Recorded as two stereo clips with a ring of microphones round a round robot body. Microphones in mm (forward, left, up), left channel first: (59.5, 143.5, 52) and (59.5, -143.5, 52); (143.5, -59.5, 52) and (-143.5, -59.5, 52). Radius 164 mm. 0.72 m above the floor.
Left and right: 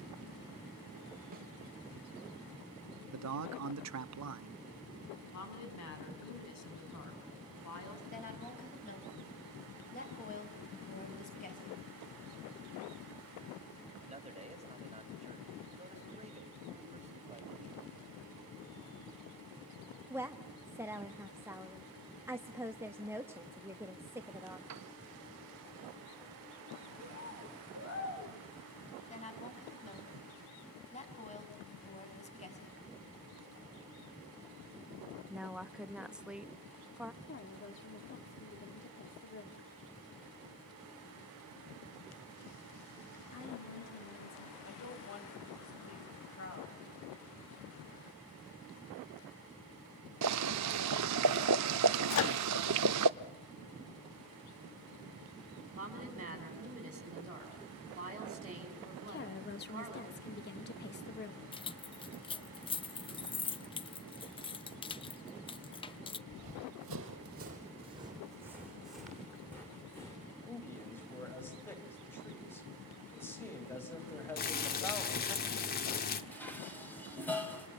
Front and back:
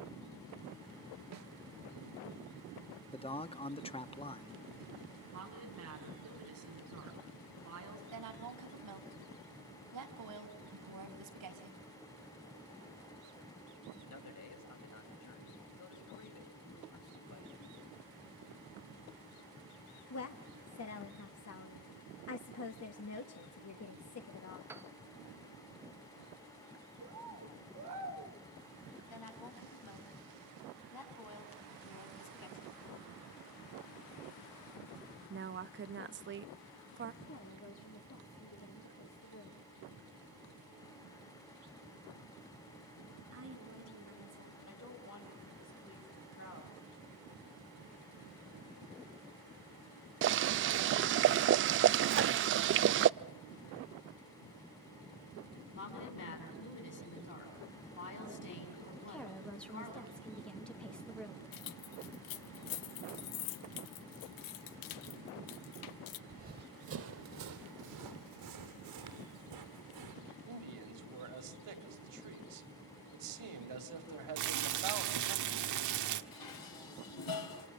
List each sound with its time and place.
1.3 s a snare drum: 150° right, 1.2 m
3.1 s a man speaking: 70° right, 1.1 m
5.3 s a woman speaking: 130° left, 5.5 m
8.1 s a woman speaking: 155° left, 4.5 m
14.0 s a man speaking: 25° right, 4 m
20.1 s a woman speaking: 10° right, 1.1 m
24.7 s a piano: 100° right, 0.7 m
27.0 s a bird: 145° left, 3 m
29.1 s a woman speaking: 25° left, 5.5 m
35.3 s a woman speaking: 175° right, 0.7 m
37.2 s a woman speaking: 45° left, 1.9 m
43.3 s a woman speaking: 125° left, 6 m
44.6 s a woman speaking: 50° left, 5.5 m
50.2 s boiling: 130° right, 0.5 m
52.1 s a microwave: 135° left, 0.8 m
55.8 s a woman speaking: 30° right, 5 m
59.1 s a woman speaking: 85° left, 1.2 m
61.5 s keys jangling: 15° left, 0.7 m
66.3 s running footsteps: 120° right, 1.7 m; by 70.2 s 170° left, 4 m
70.2 s a man speaking: 175° left, 3.5 m
74.4 s boiling: 150° left, 1.5 m
76.3 s dishes clattering: 5° left, 3.5 m